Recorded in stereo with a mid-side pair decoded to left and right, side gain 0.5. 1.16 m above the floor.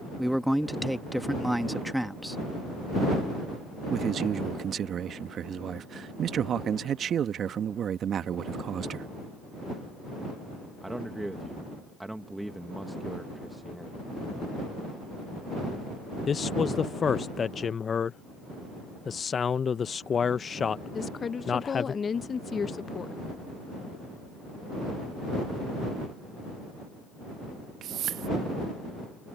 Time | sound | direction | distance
0.2 | a man speaking | 5° right | ?
3.9 | a man speaking | 50° right | ?
10.8 | a man speaking | 10° right | ?
16.3 | a man speaking | 40° left | ?
20.9 | a woman speaking | 35° left | ?
27.8 | a whoosh | 65° right | ?